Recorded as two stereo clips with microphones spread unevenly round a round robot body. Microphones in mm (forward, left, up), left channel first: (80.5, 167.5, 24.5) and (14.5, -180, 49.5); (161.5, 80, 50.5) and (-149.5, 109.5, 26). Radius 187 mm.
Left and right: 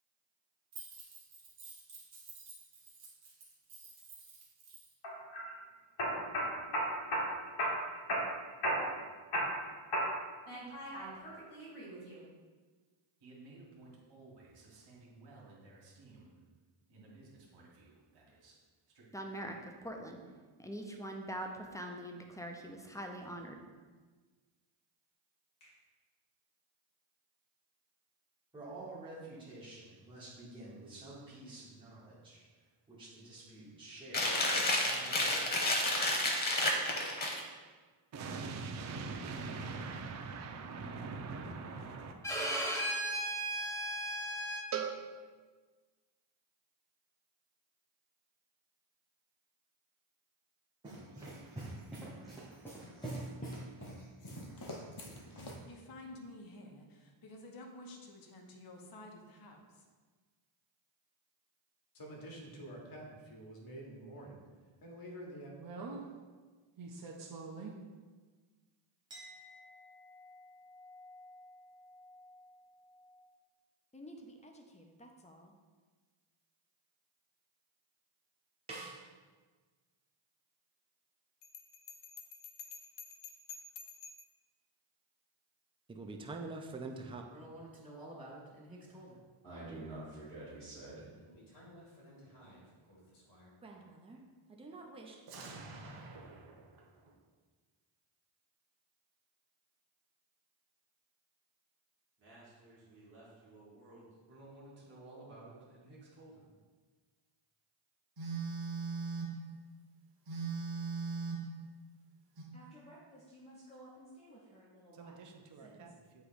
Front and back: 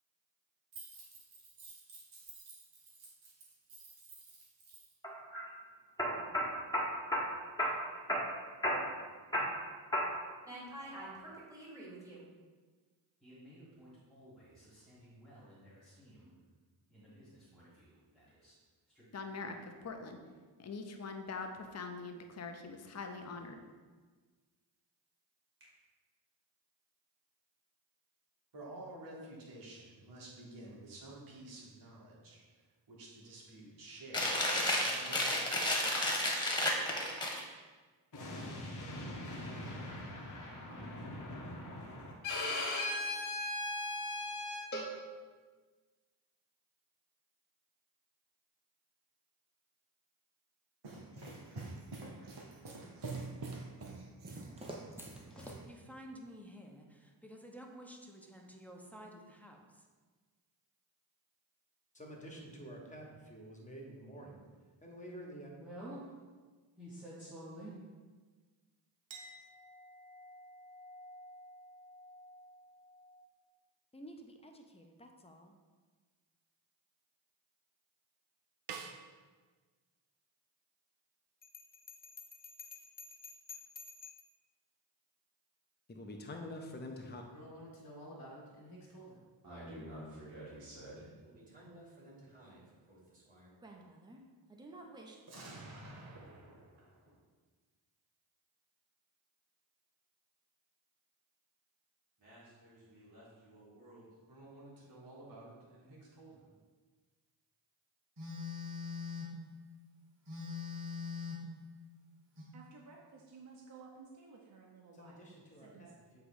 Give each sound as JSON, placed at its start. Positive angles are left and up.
{"t": 0.7, "sound": "keys jangling", "azimuth_deg": -150, "distance_m": 1.6}
{"t": 5.0, "sound": "hammering", "azimuth_deg": 75, "distance_m": 1.5}
{"t": 10.4, "sound": "a woman speaking", "azimuth_deg": 95, "distance_m": 2.5}
{"t": 13.2, "sound": "a man speaking", "azimuth_deg": -95, "distance_m": 2.0}
{"t": 19.1, "sound": "a woman speaking", "azimuth_deg": 5, "distance_m": 0.6}
{"t": 25.6, "sound": "a finger snap", "azimuth_deg": 125, "distance_m": 2.5}
{"t": 28.5, "sound": "a man speaking", "azimuth_deg": 180, "distance_m": 1.7}
{"t": 34.1, "sound": "chewing", "azimuth_deg": 40, "distance_m": 0.6}
{"t": 38.1, "sound": "an explosion", "azimuth_deg": -50, "distance_m": 0.6}
{"t": 42.2, "sound": "a violin", "azimuth_deg": -5, "distance_m": 0.8}
{"t": 44.7, "sound": "a cowbell", "azimuth_deg": -55, "distance_m": 0.7}
{"t": 50.8, "sound": "running footsteps", "azimuth_deg": -175, "distance_m": 2.5}
{"t": 55.7, "sound": "a woman speaking", "azimuth_deg": 80, "distance_m": 0.9}
{"t": 62.0, "sound": "a man speaking", "azimuth_deg": 65, "distance_m": 1.4}
{"t": 65.6, "sound": "a woman speaking", "azimuth_deg": -105, "distance_m": 0.7}
{"t": 69.1, "sound": "a clink", "azimuth_deg": 180, "distance_m": 0.8}
{"t": 73.9, "sound": "a woman speaking", "azimuth_deg": 50, "distance_m": 0.5}
{"t": 78.7, "sound": "a snare drum", "azimuth_deg": -175, "distance_m": 0.6}
{"t": 81.4, "sound": "a bell", "azimuth_deg": 60, "distance_m": 0.6}
{"t": 85.9, "sound": "a man speaking", "azimuth_deg": -30, "distance_m": 0.5}
{"t": 87.3, "sound": "a man speaking", "azimuth_deg": -15, "distance_m": 1.9}
{"t": 89.4, "sound": "a man speaking", "azimuth_deg": 155, "distance_m": 2.5}
{"t": 91.2, "sound": "a man speaking", "azimuth_deg": 110, "distance_m": 3.0}
{"t": 93.6, "sound": "a woman speaking", "azimuth_deg": -160, "distance_m": 0.6}
{"t": 95.3, "sound": "an explosion", "azimuth_deg": -135, "distance_m": 0.9}
{"t": 102.2, "sound": "a man speaking", "azimuth_deg": -160, "distance_m": 2.5}
{"t": 104.3, "sound": "a man speaking", "azimuth_deg": -165, "distance_m": 1.8}
{"t": 108.2, "sound": "a phone buzzing", "azimuth_deg": -135, "distance_m": 1.4}
{"t": 112.5, "sound": "a woman speaking", "azimuth_deg": 150, "distance_m": 0.8}
{"t": 114.9, "sound": "a man speaking", "azimuth_deg": -75, "distance_m": 0.9}